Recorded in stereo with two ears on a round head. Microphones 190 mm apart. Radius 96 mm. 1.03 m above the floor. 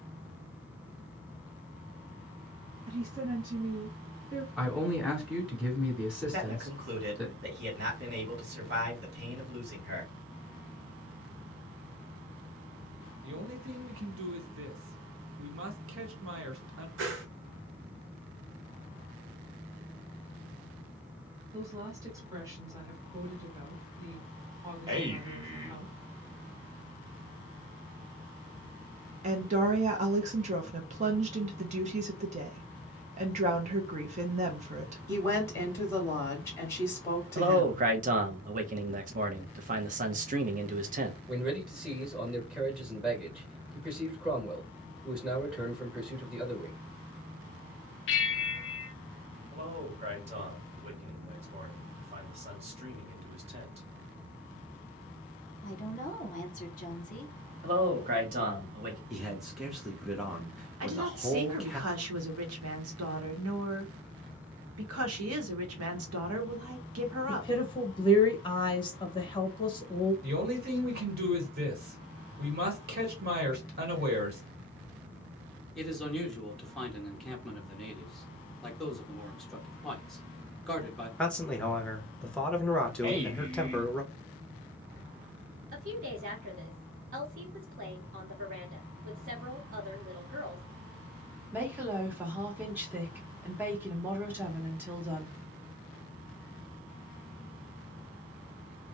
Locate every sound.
2.9 s a woman speaking: 20° right (ahead or behind), 0.7 m
4.6 s a man speaking: 5° right (ahead or behind), 1.5 m
6.3 s a man speaking: 50° right (ahead or behind), 1.4 m
13.2 s a man speaking: 65° right (ahead or behind), 0.8 m
17.0 s a whoosh: 65° right (ahead or behind), 0.7 m
21.5 s a woman speaking: 15° right (ahead or behind), 1.3 m
24.9 s a man speaking: 20° right (ahead or behind), 0.8 m
29.2 s a woman speaking: 35° right (ahead or behind), 0.5 m
35.1 s a woman speaking: 15° left (ahead or behind), 1.3 m
37.4 s a man speaking: 35° right (ahead or behind), 0.5 m
41.3 s a man speaking: centre (ahead or behind), 1.1 m
48.1 s a bell: 60° left (ahead or behind), 0.5 m
49.5 s a man speaking: 30° right (ahead or behind), 1.3 m
55.6 s a woman speaking: 35° left (ahead or behind), 0.9 m
57.6 s a man speaking: 40° right (ahead or behind), 1.2 m
59.1 s a man speaking: centre (ahead or behind), 0.6 m
60.8 s a woman speaking: 75° right (ahead or behind), 0.8 m
67.3 s a woman speaking: 25° left (ahead or behind), 1.1 m
70.2 s a man speaking: 50° right (ahead or behind), 1.2 m
75.8 s a man speaking: centre (ahead or behind), 0.9 m
81.2 s a man speaking: 5° left (ahead or behind), 0.6 m
83.0 s a man speaking: 30° right (ahead or behind), 1.5 m
85.7 s a woman speaking: 40° right (ahead or behind), 0.9 m
91.5 s a woman speaking: 10° right (ahead or behind), 1.1 m